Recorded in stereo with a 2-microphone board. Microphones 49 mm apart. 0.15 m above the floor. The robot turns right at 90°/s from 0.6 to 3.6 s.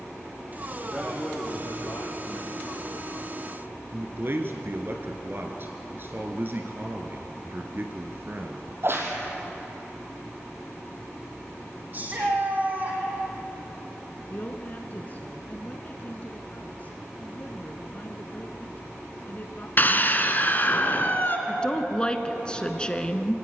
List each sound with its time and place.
0.8 s a man speaking: 20° right, 6 m; by 2.8 s 165° left, 6 m
3.9 s a man speaking: 45° right (ahead or behind), 2 m
8.7 s a crack: 50° right (ahead or behind), 2.5 m
11.9 s a shout: 35° right (ahead or behind), 6.5 m
14.3 s a woman speaking: 35° left (ahead or behind), 1.6 m
19.8 s a scream: 40° left (ahead or behind), 2.0 m
21.5 s a woman speaking: 15° left (ahead or behind), 1.5 m